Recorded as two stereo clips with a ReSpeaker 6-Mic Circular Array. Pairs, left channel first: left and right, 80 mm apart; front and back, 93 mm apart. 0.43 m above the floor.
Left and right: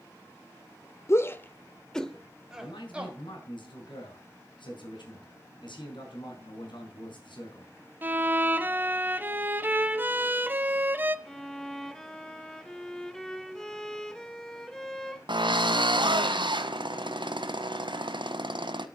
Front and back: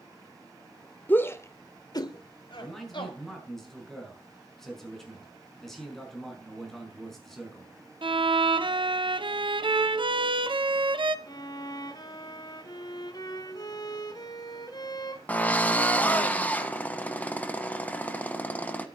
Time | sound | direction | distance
1.1 | a shout | 60° left | 1.0 m
2.6 | a man speaking | 85° left | 5.5 m
8.0 | a violin | 155° right | 0.9 m
11.2 | a violin | 10° left | 1.5 m
15.3 | a drill | 75° right | 1.4 m